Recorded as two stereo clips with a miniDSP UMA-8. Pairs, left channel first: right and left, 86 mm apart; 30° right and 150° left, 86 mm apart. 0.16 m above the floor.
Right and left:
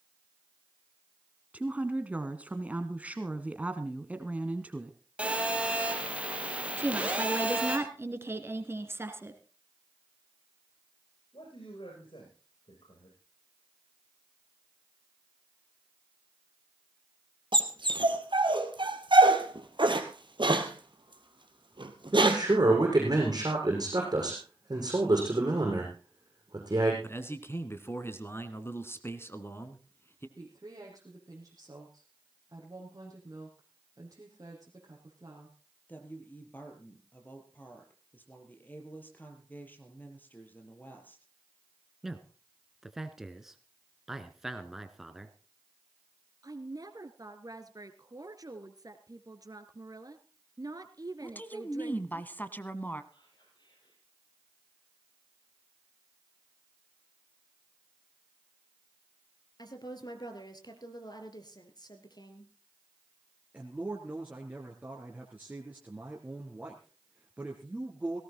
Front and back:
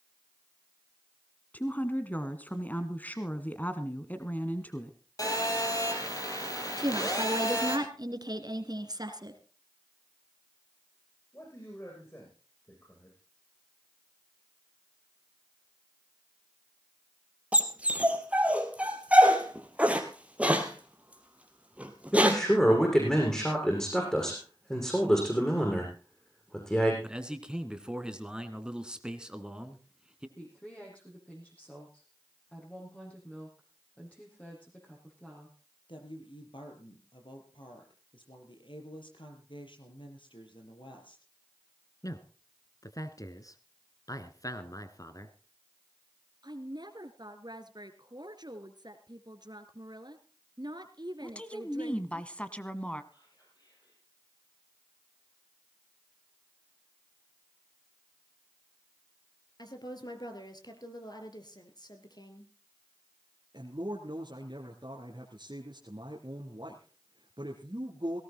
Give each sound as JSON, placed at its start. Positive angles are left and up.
{"t": 1.5, "sound": "a woman speaking", "azimuth_deg": 30, "distance_m": 1.3}
{"t": 5.2, "sound": "a phone buzzing", "azimuth_deg": 15, "distance_m": 4.5}
{"t": 6.8, "sound": "a woman speaking", "azimuth_deg": 140, "distance_m": 2.5}
{"t": 11.3, "sound": "a man speaking", "azimuth_deg": -95, "distance_m": 8.5}
{"t": 17.5, "sound": "a dog barking", "azimuth_deg": 75, "distance_m": 2.0}
{"t": 22.1, "sound": "a man speaking", "azimuth_deg": 45, "distance_m": 7.5}
{"t": 27.0, "sound": "a man speaking", "azimuth_deg": -135, "distance_m": 1.9}
{"t": 30.4, "sound": "a woman speaking", "azimuth_deg": 45, "distance_m": 5.5}
{"t": 35.9, "sound": "a woman speaking", "azimuth_deg": -20, "distance_m": 4.5}
{"t": 42.0, "sound": "a man speaking", "azimuth_deg": 5, "distance_m": 1.7}
{"t": 46.4, "sound": "a woman speaking", "azimuth_deg": 125, "distance_m": 2.0}
{"t": 51.2, "sound": "a woman speaking", "azimuth_deg": -80, "distance_m": 1.1}
{"t": 53.1, "sound": "whispering", "azimuth_deg": -65, "distance_m": 6.0}
{"t": 59.6, "sound": "a woman speaking", "azimuth_deg": -60, "distance_m": 3.5}
{"t": 63.5, "sound": "a man speaking", "azimuth_deg": 155, "distance_m": 2.5}